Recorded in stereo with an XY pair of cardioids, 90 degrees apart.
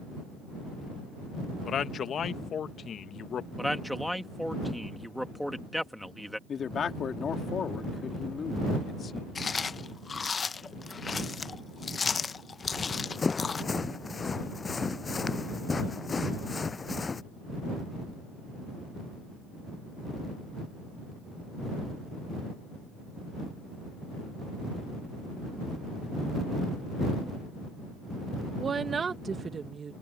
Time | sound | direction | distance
1.6 | a man speaking | 60° left | ?
3.6 | a man speaking | straight ahead | ?
6.5 | a man speaking | 55° left | ?
9.3 | chewing | 40° left | ?
12.6 | running footsteps | 35° left | ?
28.6 | a woman speaking | 45° right | ?